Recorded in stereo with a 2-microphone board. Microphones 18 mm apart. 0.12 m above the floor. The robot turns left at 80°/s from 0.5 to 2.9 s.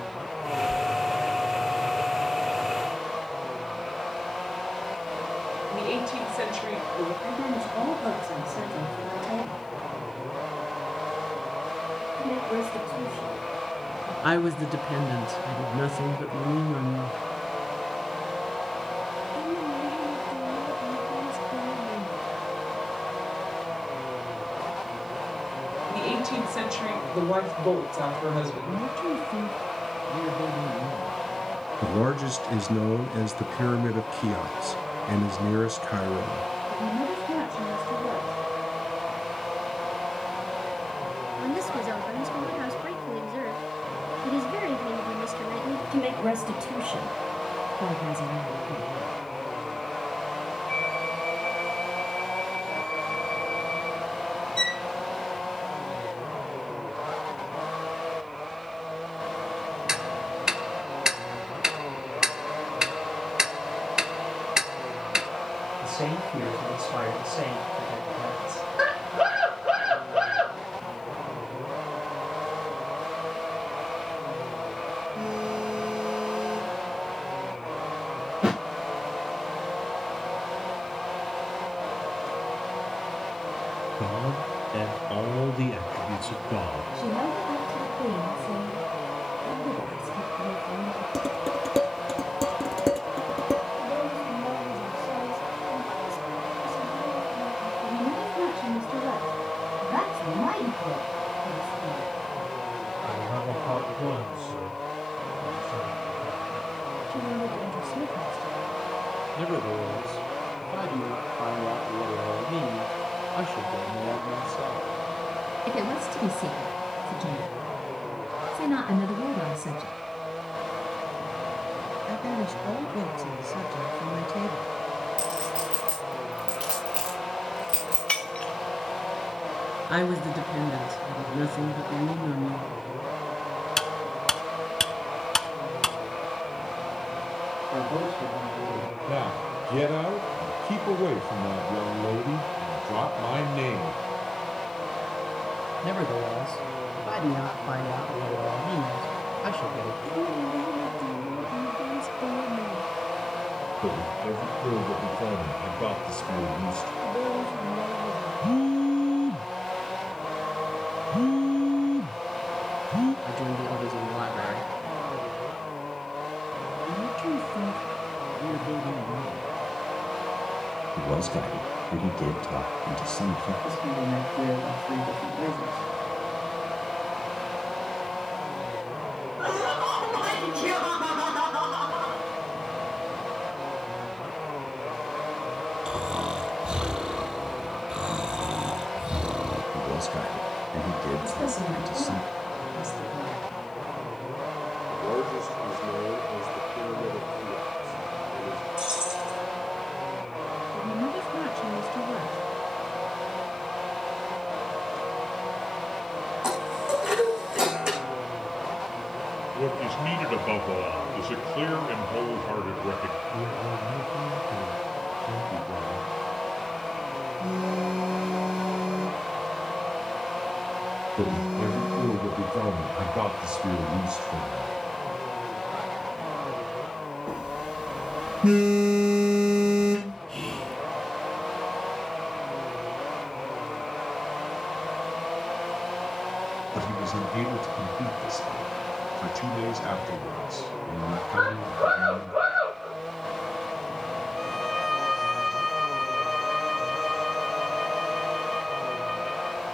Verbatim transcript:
In the eighteenth century, independence all votes uncertain for the table. Restitution. I was the dependent. I did nothing but lean on you. In the eighteenth century, the wife bolts after her husband. What do you think you're building now? The largest is known as the Pyramid of Cheops and is nearest Cairo. When this was opened, the White House gratefully observed, "It is very kind of you, Mister Knightley, to make restitution." God has a lot of people. The same fears will inspire the same to protect the plants. God and all the attributes of God. She held it up to the queen, saying, "Otherwise, keep away from me." That's mighty good. I have a hot one, sir. Do you know what Andrew Smith has to do? Nevertheless, if I do not find out what it all means, I should go mad myself. If it was to be secret, said Jane, say not another word on the subject. I banished all books on the subject from my table. I was the dependent. I did nothing but lean on you. Our boats were on board. Now, get out, keep away from that young lady, and drop my name. Nevertheless, if I do not find out what it all means, I shall get it. But with every clue that we found, I got the school east. I joined the others in the library. What do you think you're building around? He was guided, and he did talk into some effect. This can be made clear in three different ways. Oh my God! He was guided, and he did talk into some effect. The largest is known as the Pyramid of Cheops. Did you notice watching Mister West? What is needed above all is a clear and wholehearted recognition. Thank you, brother. But with every clue that we found, I got the sphere loose from him. But he was unable to complete this fight. For two days afterwards, in the coming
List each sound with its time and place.
0.7 s a whoosh: 35° left (ahead or behind), 1.1 m
5.7 s a woman speaking: 50° right (ahead or behind), 6 m
7.2 s a woman speaking: 40° right (ahead or behind), 7 m
12.2 s a woman speaking: 70° right (ahead or behind), 6.5 m
14.2 s a woman speaking: 10° right (ahead or behind), 1.1 m
19.4 s a woman speaking: 45° right (ahead or behind), 2.5 m
25.9 s a woman speaking: 40° right (ahead or behind), 7 m
28.7 s a man speaking: 40° left (ahead or behind), 1.9 m
31.8 s a man speaking: 20° right (ahead or behind), 1.2 m
36.7 s a woman speaking: 40° right (ahead or behind), 7 m
41.4 s a woman speaking: 30° right (ahead or behind), 1.4 m
45.9 s a woman speaking: 65° right (ahead or behind), 2.5 m
50.7 s a flute: 45° left (ahead or behind), 1.5 m
54.6 s a violin: 50° left (ahead or behind), 4 m
59.9 s ticking: 40° right (ahead or behind), 0.9 m
65.8 s a man speaking: 65° right (ahead or behind), 8.5 m
68.8 s a scream: 45° right (ahead or behind), 3 m
75.2 s a phone buzzing: 60° right (ahead or behind), 3 m
78.4 s a thud: 55° right (ahead or behind), 8.5 m
84.0 s a man speaking: 30° left (ahead or behind), 1.8 m
86.9 s a woman speaking: 50° right (ahead or behind), 4.5 m
91.2 s dishes clattering: 5° left (ahead or behind), 2.5 m
93.8 s a woman speaking: 25° right (ahead or behind), 5 m
97.8 s a woman speaking: 65° right (ahead or behind), 4.5 m
99.8 s a woman speaking: 75° right (ahead or behind), 7.5 m
103.1 s a man speaking: 75° right (ahead or behind), 8.5 m
107.1 s a woman speaking: 15° right (ahead or behind), 4.5 m
109.3 s a man speaking: 20° left (ahead or behind), 3 m
115.7 s a woman speaking: 40° right (ahead or behind), 2 m
122.1 s a woman speaking: 10° left (ahead or behind), 2 m
125.2 s a clink: 60° right (ahead or behind), 7.5 m
128.1 s breaking glass: 85° left, 2.0 m
129.9 s a woman speaking: 20° right (ahead or behind), 1.7 m
133.8 s cutlery clinking: 20° left (ahead or behind), 0.6 m
137.7 s a man speaking: 80° right, 6.5 m
139.1 s a man speaking: 25° right (ahead or behind), 2.5 m
145.8 s a man speaking: 40° left (ahead or behind), 2.5 m
150.1 s a woman speaking: 25° left (ahead or behind), 1.7 m
153.8 s a man speaking: 55° left (ahead or behind), 2.5 m
157.0 s a woman speaking: 5° right (ahead or behind), 3 m
158.4 s a phone buzzing: 65° left (ahead or behind), 0.9 m
163.2 s a man speaking: 15° left (ahead or behind), 1.6 m
166.9 s a man speaking: centre (ahead or behind), 2 m
171.0 s a man speaking: 45° left (ahead or behind), 2.5 m
173.6 s a man speaking: 40° right (ahead or behind), 6 m
179.4 s laughter: 70° right (ahead or behind), 7 m
185.8 s snoring: 55° right (ahead or behind), 0.7 m
189.7 s a man speaking: 10° right (ahead or behind), 2.5 m
191.2 s a woman speaking: 50° right (ahead or behind), 8.5 m
194.9 s a man speaking: 10° right (ahead or behind), 6.5 m
198.8 s keys jangling: 65° right (ahead or behind), 4.5 m
200.7 s a woman speaking: 20° left (ahead or behind), 1.3 m
206.4 s a chime: 45° right (ahead or behind), 5.5 m
209.6 s a man speaking: 5° right (ahead or behind), 3 m
213.3 s a man speaking: 20° right (ahead or behind), 1.8 m
217.4 s a phone buzzing: 70° right (ahead or behind), 4 m
221.2 s a man speaking: 65° right (ahead or behind), 5 m
227.3 s a phone buzzing: 75° right (ahead or behind), 5 m
230.3 s whispering: 20° left (ahead or behind), 1.2 m
236.7 s a man speaking: 10° left (ahead or behind), 5 m
241.4 s a scream: 65° right (ahead or behind), 9.5 m
244.4 s a violin: 5° right (ahead or behind), 0.7 m